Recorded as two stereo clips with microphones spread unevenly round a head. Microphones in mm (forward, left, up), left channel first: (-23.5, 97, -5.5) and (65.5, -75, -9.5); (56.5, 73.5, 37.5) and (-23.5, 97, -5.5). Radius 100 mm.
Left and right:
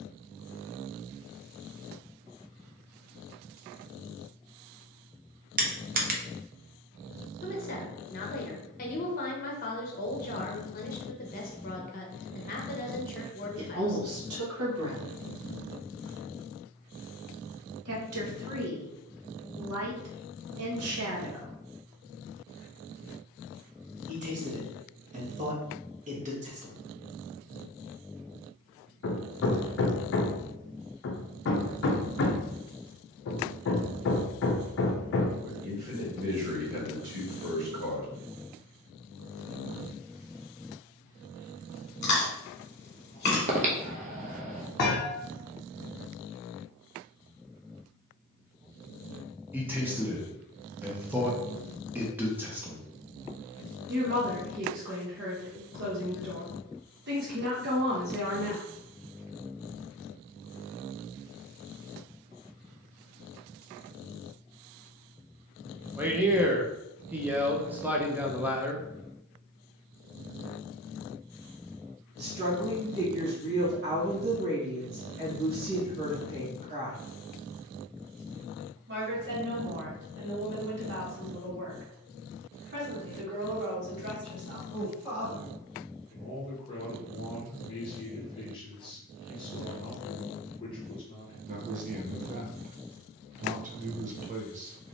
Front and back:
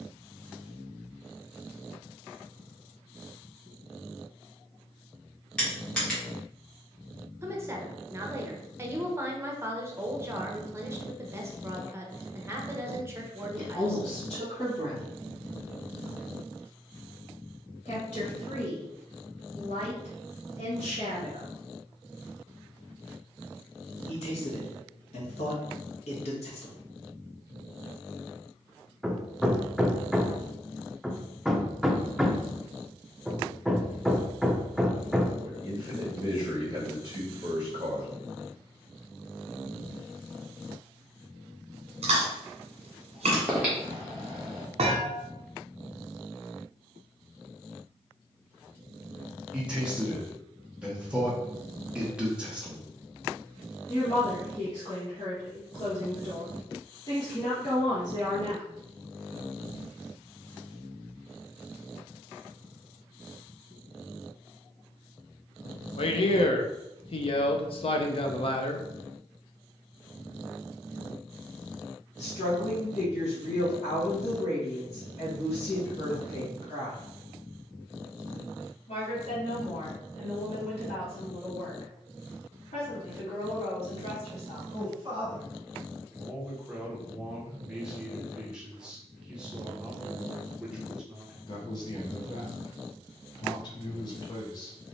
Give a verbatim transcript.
Come and Saturday, not later, and you will find my father's old jar replenished with the best broadcut and half a dozen churchwarden It pipes. almost took her breath. Chapter three Light and Shadow. He tasted it and thought it detestable. What infinite misery had the two first caused me? He tasted it and thought it detestable. Dear mother, he exclaimed hurriedly, closing the door. Things cannot go on as they are now. Wait here, he yelled, sliding down the ladder. The struggling figures reeled out of the radiance, and Lucien heard a faint cry. Margaret said no more, and the woman went about some little work. Presently the girl arose and dressed herself. Oh, father! In all the crowd of wan, emaciated faces, he saw nothing which was not. That was the end of that. Not to this place.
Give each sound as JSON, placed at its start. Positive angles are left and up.
{"t": 5.6, "sound": "crushing", "azimuth_deg": -110, "distance_m": 0.5}
{"t": 7.4, "sound": "a woman speaking", "azimuth_deg": 160, "distance_m": 0.8}
{"t": 13.6, "sound": "a woman speaking", "azimuth_deg": -70, "distance_m": 1.2}
{"t": 17.9, "sound": "a woman speaking", "azimuth_deg": -70, "distance_m": 1.1}
{"t": 24.1, "sound": "a man speaking", "azimuth_deg": -10, "distance_m": 1.3}
{"t": 29.0, "sound": "hammering", "azimuth_deg": 80, "distance_m": 0.6}
{"t": 35.4, "sound": "a man speaking", "azimuth_deg": -65, "distance_m": 1.7}
{"t": 42.0, "sound": "chewing", "azimuth_deg": 175, "distance_m": 1.2}
{"t": 43.5, "sound": "breathing", "azimuth_deg": -120, "distance_m": 0.5}
{"t": 44.8, "sound": "a thud", "azimuth_deg": 140, "distance_m": 0.8}
{"t": 49.5, "sound": "a man speaking", "azimuth_deg": -140, "distance_m": 0.7}
{"t": 53.9, "sound": "a woman speaking", "azimuth_deg": -100, "distance_m": 0.7}
{"t": 66.0, "sound": "a man speaking", "azimuth_deg": 15, "distance_m": 0.5}
{"t": 72.2, "sound": "a woman speaking", "azimuth_deg": -30, "distance_m": 1.3}
{"t": 78.9, "sound": "a woman speaking", "azimuth_deg": -30, "distance_m": 1.8}
{"t": 84.7, "sound": "a man speaking", "azimuth_deg": -135, "distance_m": 1.3}
{"t": 86.1, "sound": "a man speaking", "azimuth_deg": 170, "distance_m": 0.8}
{"t": 91.5, "sound": "a man speaking", "azimuth_deg": -80, "distance_m": 0.6}